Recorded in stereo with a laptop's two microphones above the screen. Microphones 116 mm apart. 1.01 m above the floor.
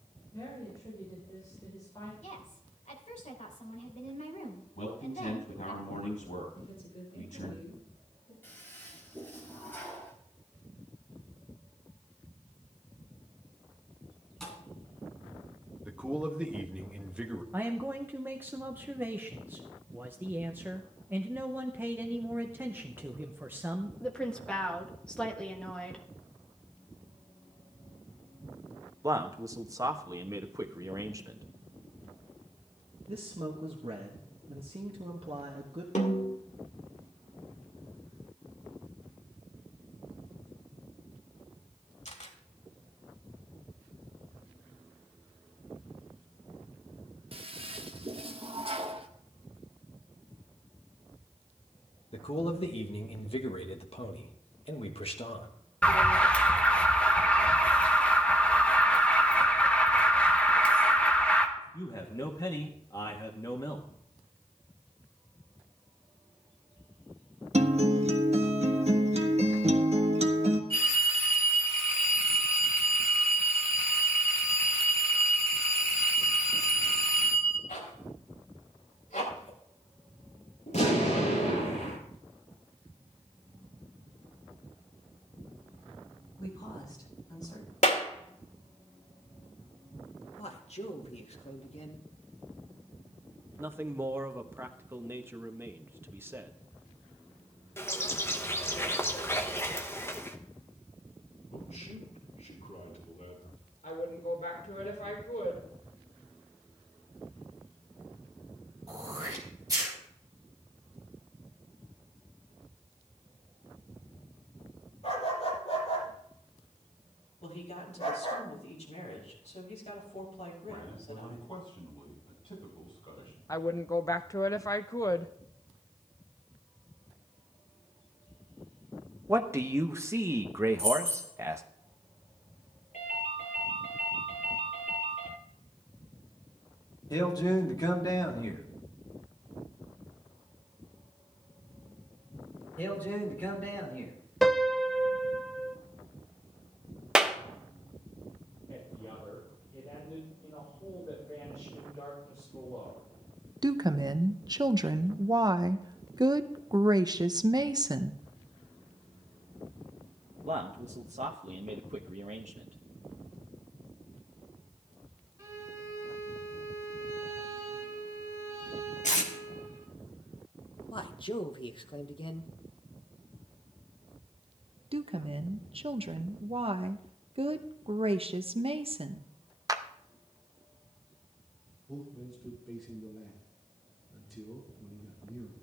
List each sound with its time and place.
0.3 s a woman speaking: 30° left (ahead or behind), 4.5 m
2.2 s a woman speaking: 75° left (ahead or behind), 3.5 m
4.8 s a man speaking: 85° left, 6 m
6.5 s a woman speaking: 50° left (ahead or behind), 7.5 m
8.4 s a toilet flushing: 15° left (ahead or behind), 3 m
14.4 s a thud: 5° left (ahead or behind), 4 m
15.8 s a man speaking: 10° right (ahead or behind), 1.1 m
17.5 s a man speaking: 15° right (ahead or behind), 0.8 m
24.0 s a woman speaking: 5° left (ahead or behind), 1.4 m
29.0 s a man speaking: 25° right (ahead or behind), 1.4 m
33.1 s a man speaking: 50° right (ahead or behind), 1.3 m
36.0 s a snare drum: 70° left (ahead or behind), 1.8 m
42.0 s a camera shutter: 70° left (ahead or behind), 2.5 m
47.3 s a toilet flushing: 50° right (ahead or behind), 0.8 m
52.1 s a man speaking: 50° left (ahead or behind), 1.5 m
55.8 s an alarm: 10° left (ahead or behind), 0.9 m
61.6 s a man speaking: 30° left (ahead or behind), 1.5 m
67.5 s a guitar: 55° right (ahead or behind), 1.5 m
70.7 s a phone ringing: 50° right (ahead or behind), 1.7 m
77.7 s a zipper: 85° left, 4.5 m
80.7 s an explosion: 65° left (ahead or behind), 5.5 m
86.4 s a woman speaking: 30° left (ahead or behind), 6 m
87.8 s a clap: 70° left (ahead or behind), 2.5 m
90.4 s a man speaking: 60° left (ahead or behind), 2 m
93.6 s a man speaking: 20° right (ahead or behind), 1.3 m
97.8 s a bird: 20° left (ahead or behind), 0.9 m
101.5 s a man speaking: 65° left (ahead or behind), 7.5 m
103.8 s a woman speaking: 80° left, 3.5 m
108.9 s throat clearing: 30° right (ahead or behind), 3 m
115.0 s a dog barking: 55° left (ahead or behind), 7.5 m
117.4 s a woman speaking: 65° left (ahead or behind), 6 m
120.7 s a man speaking: 45° left (ahead or behind), 6 m
123.5 s a woman speaking: 25° left (ahead or behind), 0.7 m
129.3 s a man speaking: 20° right (ahead or behind), 0.9 m
130.8 s keys jangling: 45° right (ahead or behind), 1.7 m
132.9 s a ringtone: 65° left (ahead or behind), 7 m
137.1 s a man speaking: 30° left (ahead or behind), 1.6 m
142.8 s a man speaking: 15° left (ahead or behind), 3 m
144.4 s a piano: centre (ahead or behind), 0.6 m
147.2 s a clap: 5° right (ahead or behind), 1.2 m
148.7 s a man speaking: 25° left (ahead or behind), 7.5 m
153.6 s a woman speaking: 30° right (ahead or behind), 0.8 m
160.5 s a man speaking: 70° right (ahead or behind), 0.9 m
165.4 s a violin: 25° right (ahead or behind), 1.3 m
169.0 s tape being pulled: 80° left, 1.7 m
170.9 s a man speaking: 40° left (ahead or behind), 0.9 m
174.9 s a woman speaking: 50° right (ahead or behind), 0.9 m
179.7 s a clap: 30° right (ahead or behind), 0.6 m
181.9 s a man speaking: centre (ahead or behind), 2.5 m